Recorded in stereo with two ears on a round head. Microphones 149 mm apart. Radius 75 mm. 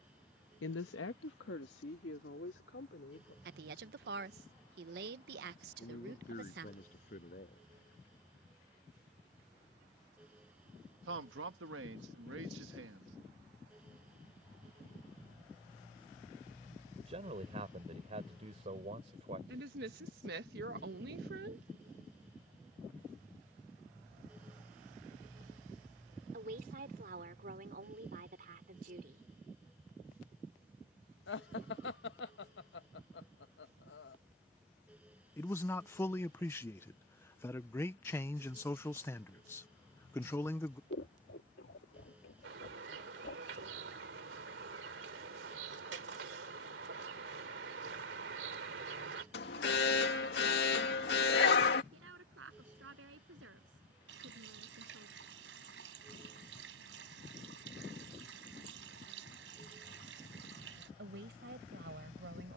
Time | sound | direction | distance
0.6 | a woman speaking | 80° left | ?
3.5 | a woman speaking | 65° right (ahead or behind) | ?
5.8 | a man speaking | 50° left (ahead or behind) | ?
11.1 | a man speaking | 80° right | ?
17.0 | a man speaking | 40° right (ahead or behind) | ?
19.5 | a woman speaking | 65° right (ahead or behind) | ?
26.3 | a woman speaking | 55° right (ahead or behind) | ?
31.3 | laughter | 75° left (ahead or behind) | ?
35.4 | a man speaking | 15° left (ahead or behind) | ?
40.9 | scissors | 70° left (ahead or behind) | ?
42.4 | a bird | 75° right (ahead or behind) | ?
49.3 | an alarm | 70° left (ahead or behind) | ?
51.9 | a woman speaking | 85° right | ?
54.1 | a running tap | 80° right | ?
61.0 | a woman speaking | 70° right (ahead or behind) | ?